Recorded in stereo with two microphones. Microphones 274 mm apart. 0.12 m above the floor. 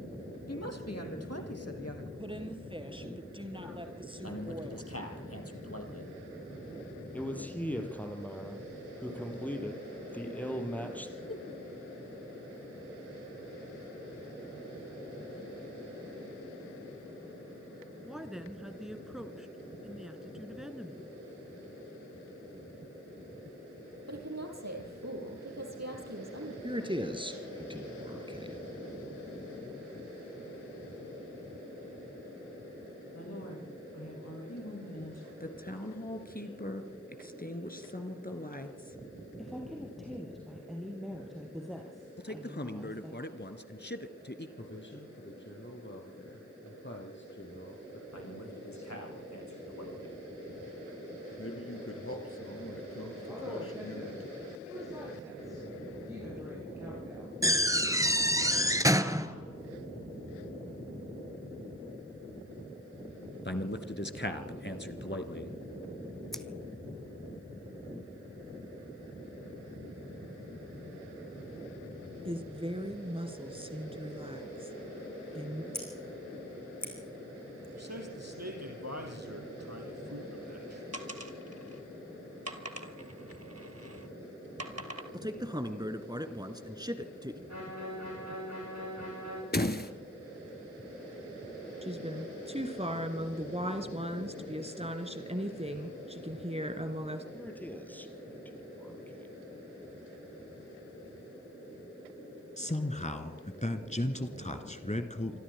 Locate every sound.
0.5 s a woman speaking: 65° left (ahead or behind), 3 m; by 2.1 s 60° left (ahead or behind), 4.5 m
2.2 s a woman speaking: 20° right (ahead or behind), 2.5 m
4.2 s a man speaking: 60° left (ahead or behind), 3.5 m
7.1 s a man speaking: 5° left (ahead or behind), 3 m
11.3 s a giggle: 60° left (ahead or behind), 2.5 m
18.0 s a woman speaking: centre (ahead or behind), 1.1 m
24.1 s a woman speaking: 70° right (ahead or behind), 4 m
26.6 s a man speaking: 20° right (ahead or behind), 1.7 m
33.1 s a woman speaking: 65° left (ahead or behind), 8 m
35.4 s a woman speaking: 35° left (ahead or behind), 2 m
39.4 s a woman speaking: centre (ahead or behind), 2.5 m
42.2 s a man speaking: 40° left (ahead or behind), 1.3 m
44.6 s a man speaking: 45° left (ahead or behind), 3 m
48.1 s a man speaking: 80° left, 8 m
51.4 s a man speaking: 55° left (ahead or behind), 2.5 m
53.3 s a woman speaking: 10° right (ahead or behind), 7.5 m
57.4 s a door slam: 10° right (ahead or behind), 1.1 m
63.5 s a man speaking: 40° left (ahead or behind), 1.4 m
66.3 s scissors: centre (ahead or behind), 0.8 m
72.2 s a woman speaking: 20° right (ahead or behind), 1.7 m
75.7 s scissors: 80° left, 6 m
77.8 s a man speaking: 70° right (ahead or behind), 4 m
80.9 s a dropped coin: 65° right (ahead or behind), 1.5 m
85.1 s a man speaking: 15° right (ahead or behind), 1.3 m
87.5 s a violin: 80° right, 7 m
89.5 s a door slam: 35° left (ahead or behind), 1.2 m
91.8 s a woman speaking: 25° right (ahead or behind), 1.4 m
97.3 s a man speaking: 5° left (ahead or behind), 2.5 m
102.6 s a man speaking: 25° left (ahead or behind), 1.2 m